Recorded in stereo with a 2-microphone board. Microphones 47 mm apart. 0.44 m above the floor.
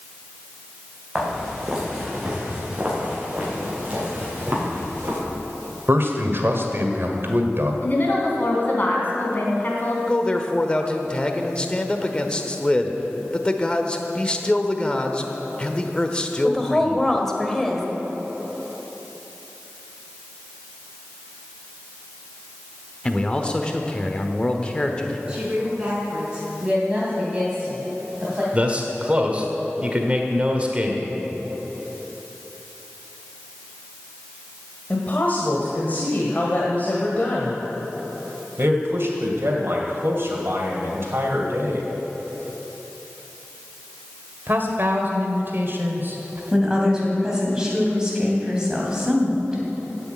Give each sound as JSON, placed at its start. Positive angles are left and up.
{"t": 1.1, "sound": "footsteps", "side_deg": -5, "distance_m": 4.5}
{"t": 5.9, "sound": "a man speaking", "side_deg": -55, "distance_m": 1.7}
{"t": 7.8, "sound": "a woman speaking", "side_deg": 45, "distance_m": 3.0}
{"t": 10.1, "sound": "a man speaking", "side_deg": 20, "distance_m": 1.1}
{"t": 16.4, "sound": "a woman speaking", "side_deg": 10, "distance_m": 1.7}
{"t": 23.1, "sound": "a man speaking", "side_deg": 20, "distance_m": 1.1}
{"t": 25.3, "sound": "a woman speaking", "side_deg": -20, "distance_m": 4.5}
{"t": 26.6, "sound": "a woman speaking", "side_deg": -25, "distance_m": 3.0}
{"t": 28.5, "sound": "a man speaking", "side_deg": -25, "distance_m": 1.6}
{"t": 34.9, "sound": "a woman speaking", "side_deg": 40, "distance_m": 1.6}
{"t": 38.6, "sound": "a man speaking", "side_deg": -60, "distance_m": 1.9}
{"t": 44.5, "sound": "a woman speaking", "side_deg": -50, "distance_m": 1.8}
{"t": 46.5, "sound": "a woman speaking", "side_deg": -15, "distance_m": 3.0}